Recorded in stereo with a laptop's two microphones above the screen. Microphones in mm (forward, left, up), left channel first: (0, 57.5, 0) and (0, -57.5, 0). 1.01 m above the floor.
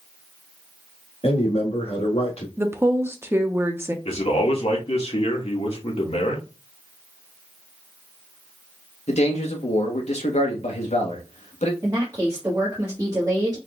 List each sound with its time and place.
1.2 s a man speaking: 60° left (ahead or behind), 1.4 m
2.6 s a woman speaking: 20° right (ahead or behind), 0.8 m
4.0 s a man speaking: 60° left (ahead or behind), 1.6 m
9.1 s a man speaking: 75° left (ahead or behind), 1.2 m
11.8 s a woman speaking: 35° right (ahead or behind), 1.5 m